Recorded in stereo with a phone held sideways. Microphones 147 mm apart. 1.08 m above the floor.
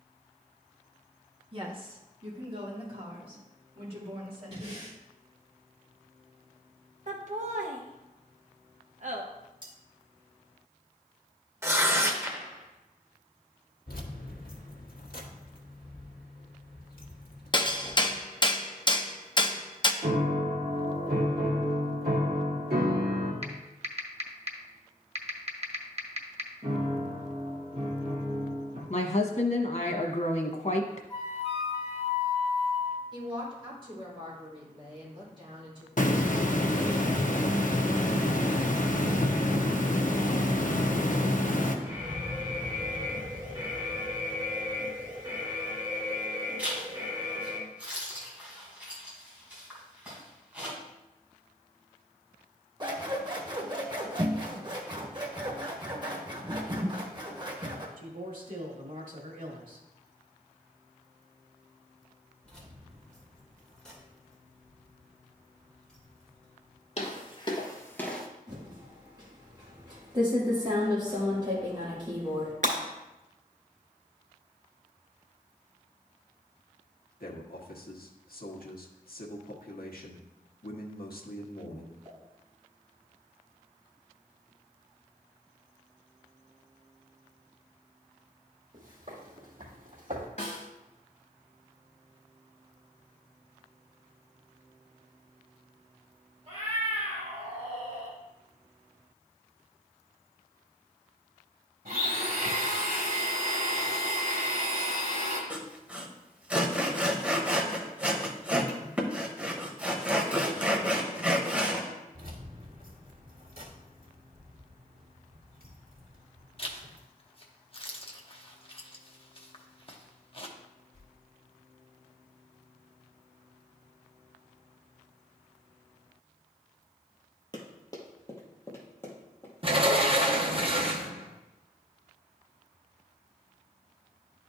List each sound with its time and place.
1.5 s a woman speaking: 35° right (ahead or behind), 1.3 m; by 4.8 s 40° right (ahead or behind), 4 m
4.5 s breathing: 45° right (ahead or behind), 3 m
7.1 s laughter: 55° right (ahead or behind), 1.4 m
9.6 s cutlery clinking: 35° right (ahead or behind), 1.9 m
11.6 s tearing paper: 15° right (ahead or behind), 0.7 m
13.9 s keys jangling: 75° left (ahead or behind), 1.3 m
17.5 s hammering: 30° left (ahead or behind), 0.5 m
20.0 s a piano: 80° right, 1.8 m
23.4 s typing on a keyboard: 45° right (ahead or behind), 0.9 m
26.6 s a piano: 40° right (ahead or behind), 2.5 m
28.9 s a woman speaking: 50° left (ahead or behind), 1.2 m
31.1 s a flute: 35° left (ahead or behind), 1.6 m
33.1 s a woman speaking: 35° right (ahead or behind), 4 m
36.0 s a hiss: 60° left (ahead or behind), 0.8 m
41.9 s an alarm: 35° right (ahead or behind), 2.5 m
46.6 s a zipper: 10° right (ahead or behind), 3 m
52.8 s scissors: 30° right (ahead or behind), 1.1 m
58.0 s a man speaking: 65° right (ahead or behind), 2.0 m
62.4 s keys jangling: 5° left (ahead or behind), 2.5 m
67.0 s footsteps: 50° left (ahead or behind), 1.7 m; by 68.3 s centre (ahead or behind), 1.4 m
68.5 s typing on a keyboard: 30° right (ahead or behind), 2 m
72.6 s breaking glass: 60° right (ahead or behind), 1.9 m
77.2 s a man speaking: 85° left, 1.2 m
82.0 s a pop: 35° right (ahead or behind), 3 m
88.7 s footsteps: 60° right (ahead or behind), 2.5 m
90.4 s a snare drum: 50° left (ahead or behind), 1.3 m
96.5 s a cat meowing: 40° right (ahead or behind), 3 m
101.8 s a blender: 65° right (ahead or behind), 1.7 m
105.5 s sawing: 10° right (ahead or behind), 1.0 m
112.1 s keys jangling: 85° right, 2 m
116.6 s a zipper: 40° left (ahead or behind), 0.8 m
120.9 s a whoosh: 55° right (ahead or behind), 2.5 m
127.5 s running footsteps: 30° left (ahead or behind), 1.6 m; by 130.6 s 5° left (ahead or behind), 3 m
129.6 s a sliding door: 40° right (ahead or behind), 0.7 m